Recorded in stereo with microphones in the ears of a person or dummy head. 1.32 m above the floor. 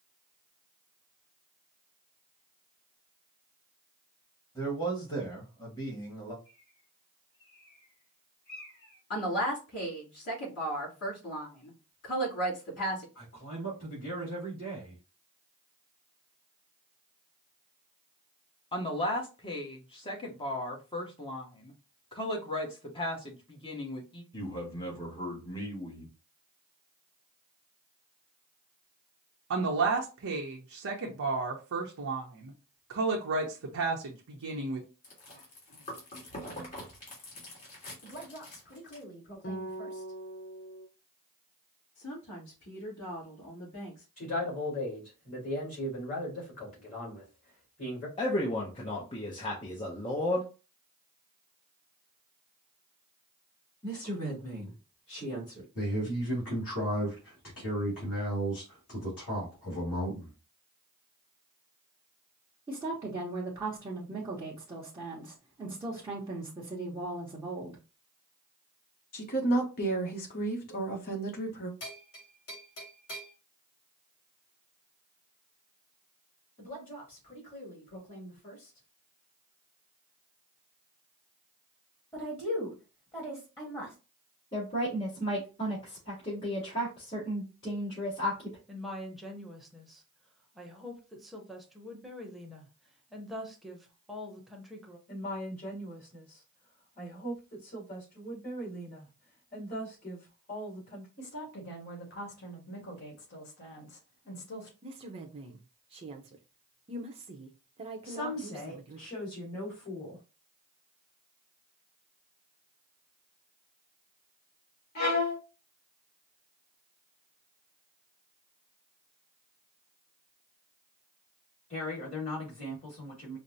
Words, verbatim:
There was there a being alive. On the last page, second bar, first line, Kullak writes the passage. I climb up to the garret every day. On the last page, second bar, first line, Kullak writes the passage beginning with E. You have never heard me weep. On the last page, second bar, first line, Kullak writes the passage beginning with. The blood drops pretty clearly proclaim first. Sometimes Peter dawdled on the banks. She died of old age, and at the end she had been rather difficult to get on with. Being ver- Everyone cannot be as happy as a lord. Mister Redmayne, she answered. They have even contrived to carry canals to the top of a mountain. He stopped again where the postern of Micklegate still stands, and still strengthens the city wall as of old. She could not bear his grieved or offended reproach. The blood drops pretty clearly proclaim the first. But I do. That is, I must. Their brightness might unexpectedly attract certain dangerous occupants. In my ingenuousness, I hoped that Sylvester would marry Lena, and thus give all the country girls. In my ingenuousness, I hoped that Sylvester would marry Lena, and thus give all the country. He stopped again where the postern of Micklegate still stands, and still. Mister Redmayne, she answered, you must see that I cannot. Some say it shows you're no fool. Harry, are there not examples in which a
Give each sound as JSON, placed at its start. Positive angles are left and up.
{"t": 4.5, "sound": "a man speaking", "side_deg": 15, "distance_m": 1.5}
{"t": 6.5, "sound": "a bird", "side_deg": 30, "distance_m": 3.0}
{"t": 9.1, "sound": "a woman speaking", "side_deg": 55, "distance_m": 3.0}
{"t": 13.2, "sound": "a man speaking", "side_deg": 50, "distance_m": 2.5}
{"t": 18.7, "sound": "a woman speaking", "side_deg": 25, "distance_m": 1.0}
{"t": 24.3, "sound": "a man speaking", "side_deg": 20, "distance_m": 1.2}
{"t": 29.5, "sound": "a woman speaking", "side_deg": -70, "distance_m": 0.8}
{"t": 35.0, "sound": "chewing", "side_deg": 30, "distance_m": 1.5}
{"t": 38.0, "sound": "a woman speaking", "side_deg": 55, "distance_m": 3.0}
{"t": 39.4, "sound": "a guitar", "side_deg": 45, "distance_m": 0.7}
{"t": 42.0, "sound": "a woman speaking", "side_deg": 55, "distance_m": 3.0}
{"t": 44.2, "sound": "a man speaking", "side_deg": 40, "distance_m": 3.0}
{"t": 48.2, "sound": "a man speaking", "side_deg": 25, "distance_m": 0.7}
{"t": 53.8, "sound": "a woman speaking", "side_deg": 30, "distance_m": 3.0}
{"t": 55.8, "sound": "a man speaking", "side_deg": 50, "distance_m": 2.0}
{"t": 62.7, "sound": "a woman speaking", "side_deg": -15, "distance_m": 0.8}
{"t": 69.1, "sound": "a woman speaking", "side_deg": 45, "distance_m": 1.0}
{"t": 71.8, "sound": "a bell", "side_deg": 50, "distance_m": 2.0}
{"t": 76.6, "sound": "a woman speaking", "side_deg": 35, "distance_m": 3.0}
{"t": 82.1, "sound": "a woman speaking", "side_deg": 15, "distance_m": 1.4}
{"t": 84.5, "sound": "a woman speaking", "side_deg": 25, "distance_m": 3.0}
{"t": 88.7, "sound": "a woman speaking", "side_deg": 0, "distance_m": 0.8}
{"t": 95.1, "sound": "a woman speaking", "side_deg": 40, "distance_m": 2.5}
{"t": 101.2, "sound": "a woman speaking", "side_deg": 50, "distance_m": 1.5}
{"t": 104.8, "sound": "a woman speaking", "side_deg": -30, "distance_m": 0.7}
{"t": 108.0, "sound": "a woman speaking", "side_deg": 35, "distance_m": 2.5}
{"t": 115.0, "sound": "a violin", "side_deg": 45, "distance_m": 1.7}
{"t": 121.7, "sound": "a woman speaking", "side_deg": 35, "distance_m": 2.0}